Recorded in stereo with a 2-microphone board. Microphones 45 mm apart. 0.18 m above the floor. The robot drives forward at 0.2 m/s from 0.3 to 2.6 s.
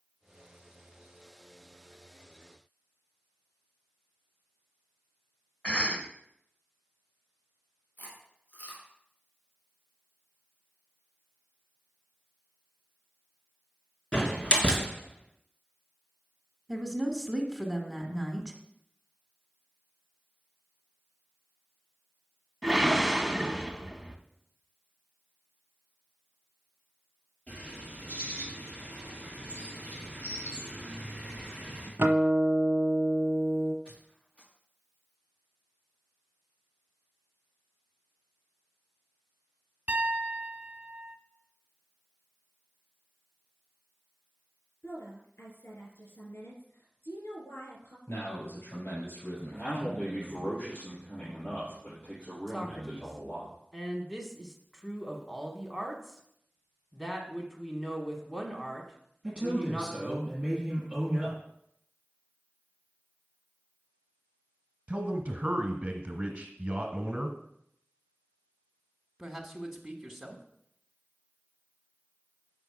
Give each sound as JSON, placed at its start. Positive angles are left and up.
{"t": 5.6, "sound": "a cough", "side_deg": 25, "distance_m": 1.1}
{"t": 8.0, "sound": "chewing", "side_deg": 40, "distance_m": 3.5}
{"t": 14.1, "sound": "a door slam", "side_deg": 25, "distance_m": 1.7}
{"t": 16.7, "sound": "a woman speaking", "side_deg": -10, "distance_m": 1.1}
{"t": 22.6, "sound": "a whoosh", "side_deg": -15, "distance_m": 0.7}
{"t": 27.5, "sound": "a bird", "side_deg": 30, "distance_m": 4.5}
{"t": 32.0, "sound": "a guitar", "side_deg": -70, "distance_m": 1.0}
{"t": 33.9, "sound": "a squeak", "side_deg": 20, "distance_m": 3.5}
{"t": 39.9, "sound": "a piano", "side_deg": -40, "distance_m": 0.7}
{"t": 44.8, "sound": "a woman speaking", "side_deg": 70, "distance_m": 3.5}
{"t": 48.1, "sound": "a man speaking", "side_deg": 60, "distance_m": 4.0}
{"t": 49.5, "sound": "a man speaking", "side_deg": 30, "distance_m": 3.5}
{"t": 52.5, "sound": "a man speaking", "side_deg": 10, "distance_m": 1.1}
{"t": 59.2, "sound": "a man speaking", "side_deg": -15, "distance_m": 3.5}
{"t": 64.9, "sound": "a man speaking", "side_deg": -35, "distance_m": 1.3}
{"t": 69.2, "sound": "a man speaking", "side_deg": -10, "distance_m": 1.0}